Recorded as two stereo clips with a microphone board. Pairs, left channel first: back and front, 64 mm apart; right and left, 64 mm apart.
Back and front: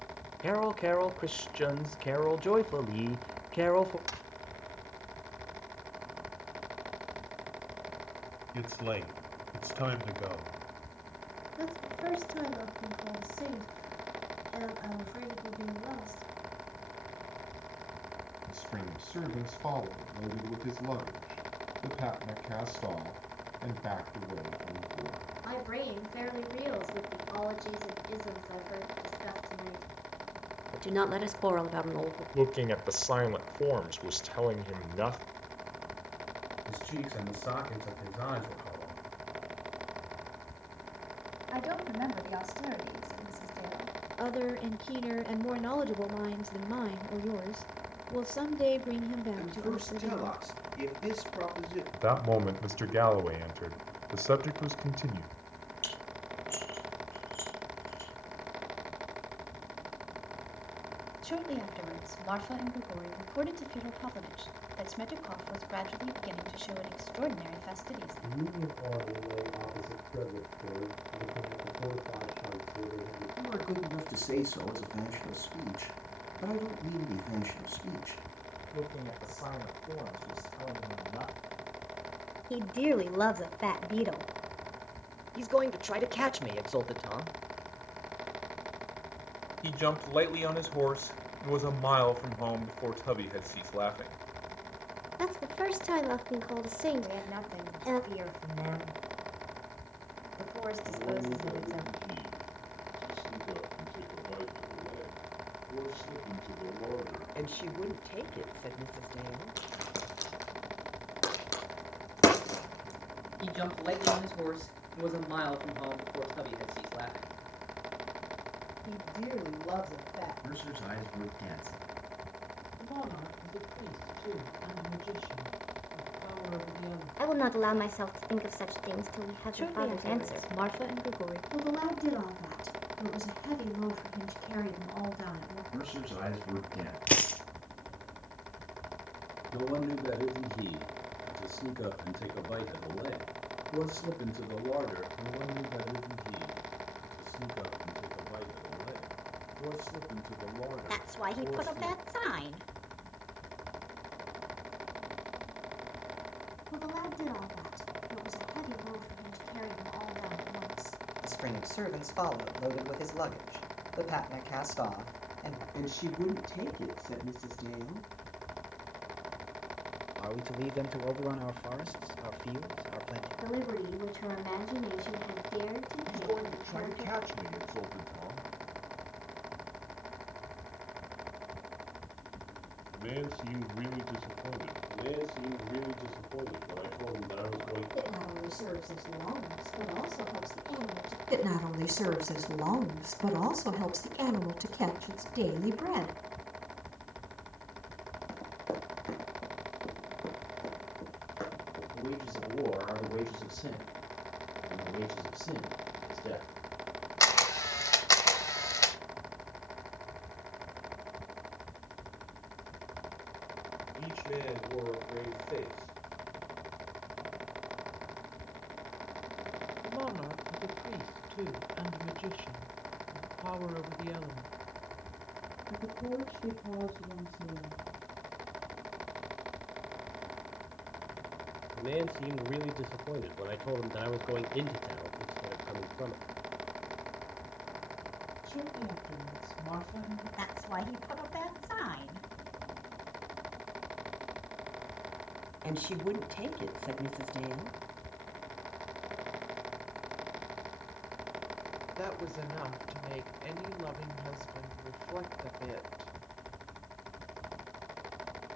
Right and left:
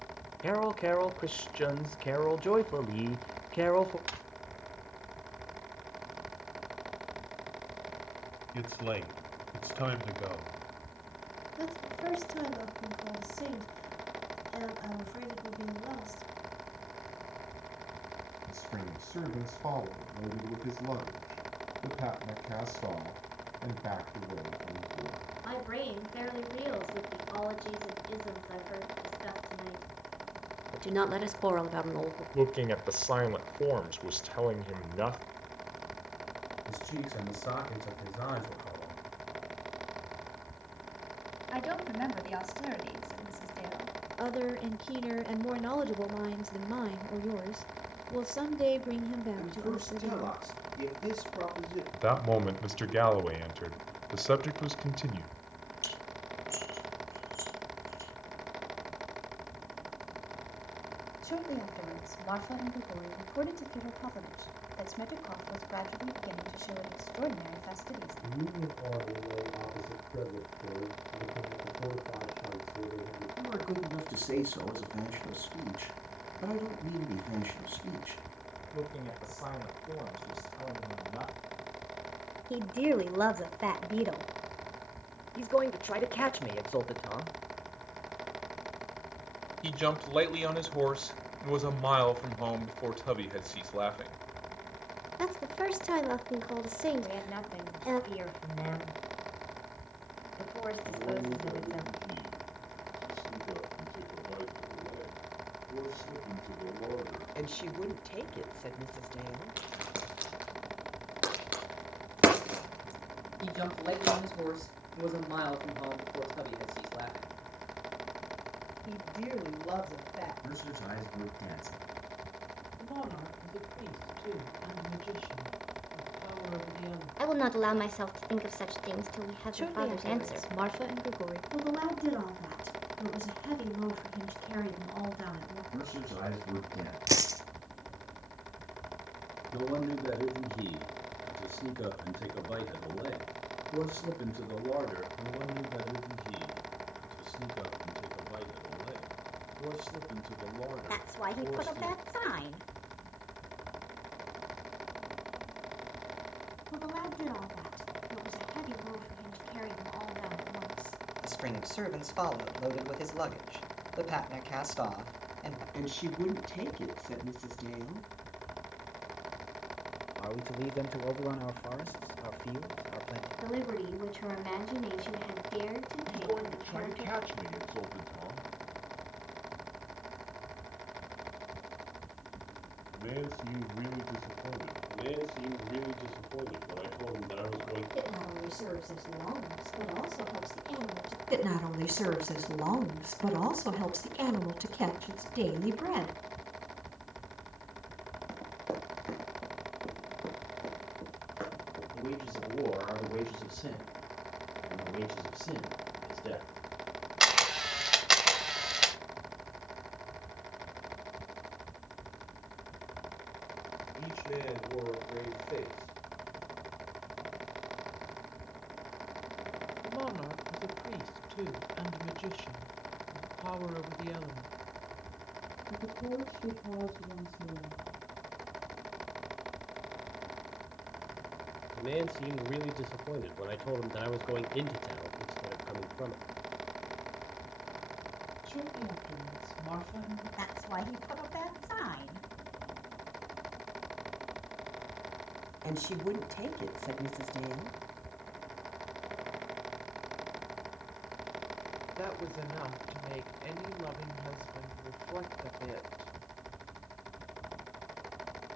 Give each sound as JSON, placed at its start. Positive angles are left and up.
{"t": 0.4, "sound": "a man speaking", "azimuth_deg": -130, "distance_m": 0.8}
{"t": 4.1, "sound": "a ringtone", "azimuth_deg": 35, "distance_m": 3.0}
{"t": 8.5, "sound": "a man speaking", "azimuth_deg": 40, "distance_m": 1.3}
{"t": 11.6, "sound": "a woman speaking", "azimuth_deg": 60, "distance_m": 4.5}
{"t": 18.5, "sound": "a man speaking", "azimuth_deg": 70, "distance_m": 1.9}
{"t": 25.4, "sound": "a woman speaking", "azimuth_deg": -150, "distance_m": 5.5}
{"t": 30.7, "sound": "a woman speaking", "azimuth_deg": 45, "distance_m": 0.9}
{"t": 32.3, "sound": "a man speaking", "azimuth_deg": 65, "distance_m": 0.9}
{"t": 36.7, "sound": "a man speaking", "azimuth_deg": -130, "distance_m": 5.5}
{"t": 41.5, "sound": "a woman speaking", "azimuth_deg": 5, "distance_m": 3.0}
{"t": 44.2, "sound": "a woman speaking", "azimuth_deg": 140, "distance_m": 1.0}
{"t": 49.4, "sound": "a man speaking", "azimuth_deg": 90, "distance_m": 5.5}
{"t": 51.9, "sound": "a man speaking", "azimuth_deg": 10, "distance_m": 1.1}
{"t": 55.8, "sound": "dishes clattering", "azimuth_deg": 130, "distance_m": 6.0}
{"t": 61.2, "sound": "a woman speaking", "azimuth_deg": -100, "distance_m": 2.0}
{"t": 68.2, "sound": "a man speaking", "azimuth_deg": -125, "distance_m": 7.5}
{"t": 73.4, "sound": "a man speaking", "azimuth_deg": 145, "distance_m": 3.5}
{"t": 78.7, "sound": "a man speaking", "azimuth_deg": 180, "distance_m": 2.5}
{"t": 82.5, "sound": "a woman speaking", "azimuth_deg": 125, "distance_m": 1.0}
{"t": 85.4, "sound": "a man speaking", "azimuth_deg": -85, "distance_m": 0.9}
{"t": 89.6, "sound": "a man speaking", "azimuth_deg": 160, "distance_m": 1.4}
{"t": 95.2, "sound": "a woman speaking", "azimuth_deg": 45, "distance_m": 1.0}
{"t": 97.0, "sound": "a woman speaking", "azimuth_deg": -35, "distance_m": 1.7}
{"t": 100.8, "sound": "a man speaking", "azimuth_deg": 130, "distance_m": 7.5}
{"t": 107.3, "sound": "a woman speaking", "azimuth_deg": -150, "distance_m": 1.1}
{"t": 109.6, "sound": "a crack", "azimuth_deg": 155, "distance_m": 3.0}
{"t": 113.4, "sound": "a man speaking", "azimuth_deg": 110, "distance_m": 5.0}
{"t": 118.9, "sound": "a woman speaking", "azimuth_deg": 165, "distance_m": 7.0}
{"t": 120.4, "sound": "a man speaking", "azimuth_deg": -120, "distance_m": 4.5}
{"t": 122.8, "sound": "a woman speaking", "azimuth_deg": 160, "distance_m": 9.0}
{"t": 127.2, "sound": "a woman speaking", "azimuth_deg": -160, "distance_m": 1.0}
{"t": 129.5, "sound": "a woman speaking", "azimuth_deg": 150, "distance_m": 1.0}
{"t": 131.5, "sound": "a woman speaking", "azimuth_deg": 145, "distance_m": 4.5}
{"t": 135.7, "sound": "a man speaking", "azimuth_deg": 85, "distance_m": 5.0}
{"t": 137.1, "sound": "a dropped coin", "azimuth_deg": 115, "distance_m": 0.9}
{"t": 139.5, "sound": "a man speaking", "azimuth_deg": 145, "distance_m": 4.0}
{"t": 145.2, "sound": "a man speaking", "azimuth_deg": 165, "distance_m": 2.0}
{"t": 150.9, "sound": "a woman speaking", "azimuth_deg": -105, "distance_m": 1.0}
{"t": 156.7, "sound": "a woman speaking", "azimuth_deg": -160, "distance_m": 2.5}
{"t": 161.2, "sound": "a man speaking", "azimuth_deg": 170, "distance_m": 2.0}
{"t": 165.7, "sound": "a woman speaking", "azimuth_deg": 180, "distance_m": 3.0}
{"t": 170.2, "sound": "a man speaking", "azimuth_deg": -60, "distance_m": 1.0}
{"t": 173.4, "sound": "a woman speaking", "azimuth_deg": -175, "distance_m": 3.5}
{"t": 176.1, "sound": "a man speaking", "azimuth_deg": 35, "distance_m": 1.5}
{"t": 182.9, "sound": "a man speaking", "azimuth_deg": 75, "distance_m": 1.7}
{"t": 184.9, "sound": "a man speaking", "azimuth_deg": -170, "distance_m": 7.5}
{"t": 187.9, "sound": "a woman speaking", "azimuth_deg": 170, "distance_m": 9.0}
{"t": 191.3, "sound": "a woman speaking", "azimuth_deg": 40, "distance_m": 3.0}
{"t": 198.3, "sound": "running footsteps", "azimuth_deg": 170, "distance_m": 3.5}
{"t": 201.9, "sound": "a man speaking", "azimuth_deg": -170, "distance_m": 9.0}
{"t": 207.2, "sound": "a camera shutter", "azimuth_deg": 170, "distance_m": 0.9}
{"t": 213.9, "sound": "a man speaking", "azimuth_deg": -140, "distance_m": 7.5}
{"t": 219.8, "sound": "a woman speaking", "azimuth_deg": 10, "distance_m": 1.3}
{"t": 225.7, "sound": "a woman speaking", "azimuth_deg": -120, "distance_m": 5.5}
{"t": 231.8, "sound": "a man speaking", "azimuth_deg": -15, "distance_m": 0.8}
{"t": 238.4, "sound": "a woman speaking", "azimuth_deg": -170, "distance_m": 9.5}
{"t": 240.4, "sound": "a woman speaking", "azimuth_deg": -135, "distance_m": 2.5}
{"t": 245.6, "sound": "a woman speaking", "azimuth_deg": 60, "distance_m": 2.0}
{"t": 252.0, "sound": "a woman speaking", "azimuth_deg": 60, "distance_m": 1.3}